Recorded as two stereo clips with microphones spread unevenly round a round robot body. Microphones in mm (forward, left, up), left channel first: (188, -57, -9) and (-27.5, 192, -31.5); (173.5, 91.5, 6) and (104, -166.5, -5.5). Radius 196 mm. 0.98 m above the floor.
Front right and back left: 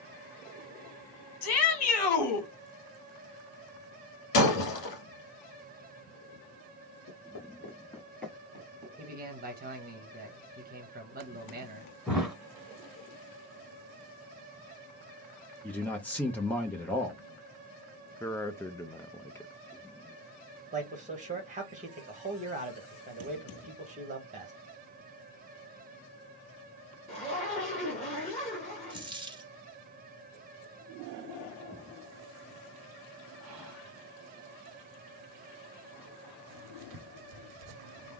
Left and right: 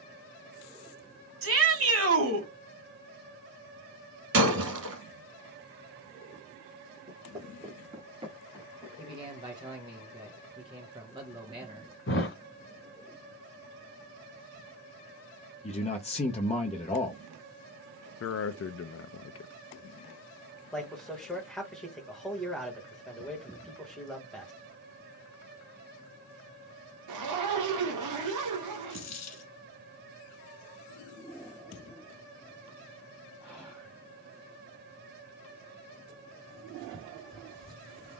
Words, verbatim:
Damn you! He began by telling me that he came from Ludlow Manor. You do not seem to mind it at all. Sir Arthur did not like it. Life was so short, how could she take a whole year out of it to spend away from the people she loved best?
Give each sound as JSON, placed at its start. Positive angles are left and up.
{"t": 1.4, "sound": "a shout", "azimuth_deg": -75, "distance_m": 1.8}
{"t": 4.3, "sound": "breaking glass", "azimuth_deg": -75, "distance_m": 2.0}
{"t": 7.1, "sound": "footsteps", "azimuth_deg": -50, "distance_m": 1.4}
{"t": 9.0, "sound": "a man speaking", "azimuth_deg": -175, "distance_m": 0.8}
{"t": 12.1, "sound": "a thud", "azimuth_deg": 40, "distance_m": 1.7}
{"t": 15.6, "sound": "a man speaking", "azimuth_deg": 40, "distance_m": 0.6}
{"t": 18.2, "sound": "a man speaking", "azimuth_deg": 35, "distance_m": 0.5}
{"t": 20.7, "sound": "a man speaking", "azimuth_deg": 165, "distance_m": 0.9}
{"t": 27.1, "sound": "a zipper", "azimuth_deg": -125, "distance_m": 0.9}
{"t": 28.9, "sound": "a dropped coin", "azimuth_deg": 55, "distance_m": 1.0}
{"t": 33.4, "sound": "whispering", "azimuth_deg": -175, "distance_m": 0.7}
{"t": 36.5, "sound": "writing", "azimuth_deg": 155, "distance_m": 0.6}